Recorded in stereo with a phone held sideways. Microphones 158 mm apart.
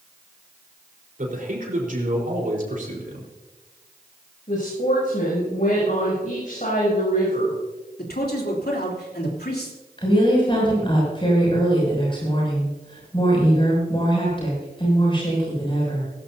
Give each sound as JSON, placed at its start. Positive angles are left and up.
{"t": 1.2, "sound": "a man speaking", "side_deg": -60, "distance_m": 4.5}
{"t": 4.5, "sound": "a woman speaking", "side_deg": 55, "distance_m": 7.5}
{"t": 8.0, "sound": "a man speaking", "side_deg": 85, "distance_m": 3.5}
{"t": 10.0, "sound": "a woman speaking", "side_deg": 35, "distance_m": 7.5}